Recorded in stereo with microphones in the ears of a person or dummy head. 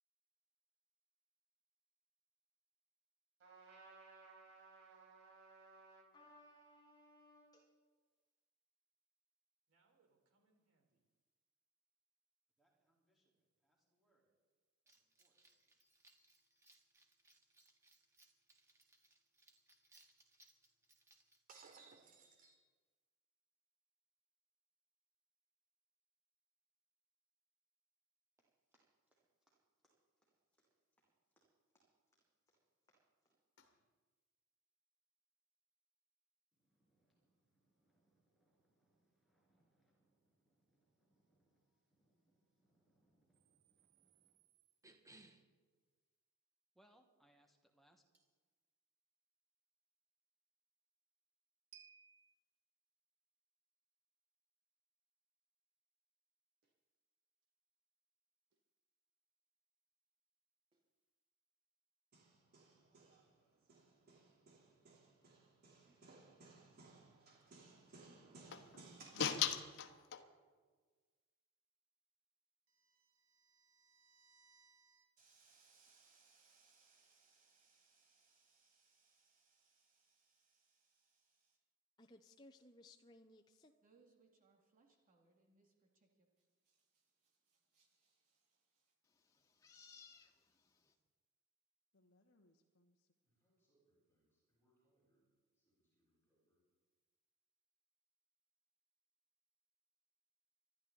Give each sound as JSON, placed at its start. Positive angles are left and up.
{"t": 3.4, "sound": "a trumpet", "side_deg": -75, "distance_m": 4.0}
{"t": 6.1, "sound": "a trumpet", "side_deg": 25, "distance_m": 5.5}
{"t": 7.5, "sound": "a cowbell", "side_deg": 20, "distance_m": 2.0}
{"t": 9.7, "sound": "a man speaking", "side_deg": -80, "distance_m": 3.5}
{"t": 12.5, "sound": "a man speaking", "side_deg": 0, "distance_m": 3.5}
{"t": 14.9, "sound": "keys jangling", "side_deg": -15, "distance_m": 1.9}
{"t": 21.5, "sound": "breaking glass", "side_deg": -45, "distance_m": 1.7}
{"t": 28.4, "sound": "running footsteps", "side_deg": -20, "distance_m": 3.0}
{"t": 33.6, "sound": "a thud", "side_deg": 65, "distance_m": 1.7}
{"t": 36.5, "sound": "snoring", "side_deg": 0, "distance_m": 3.5}
{"t": 43.3, "sound": "a camera shutter", "side_deg": -75, "distance_m": 3.0}
{"t": 44.8, "sound": "a cough", "side_deg": -15, "distance_m": 1.2}
{"t": 46.8, "sound": "a man speaking", "side_deg": 0, "distance_m": 1.4}
{"t": 48.1, "sound": "cutlery clinking", "side_deg": -10, "distance_m": 2.5}
{"t": 51.7, "sound": "a clink", "side_deg": -75, "distance_m": 1.0}
{"t": 56.6, "sound": "footsteps", "side_deg": -55, "distance_m": 4.0}
{"t": 62.1, "sound": "hammering", "side_deg": -50, "distance_m": 3.0}
{"t": 68.5, "sound": "a door slam", "side_deg": 70, "distance_m": 1.1}
{"t": 72.7, "sound": "a violin", "side_deg": -75, "distance_m": 1.5}
{"t": 75.2, "sound": "a hiss", "side_deg": -40, "distance_m": 2.0}
{"t": 82.0, "sound": "a woman speaking", "side_deg": 25, "distance_m": 0.7}
{"t": 83.8, "sound": "a woman speaking", "side_deg": -45, "distance_m": 2.0}
{"t": 86.4, "sound": "footsteps", "side_deg": -55, "distance_m": 8.0}
{"t": 89.0, "sound": "a cat meowing", "side_deg": 25, "distance_m": 1.5}
{"t": 91.9, "sound": "a woman speaking", "side_deg": 55, "distance_m": 1.1}
{"t": 93.2, "sound": "a man speaking", "side_deg": 10, "distance_m": 9.5}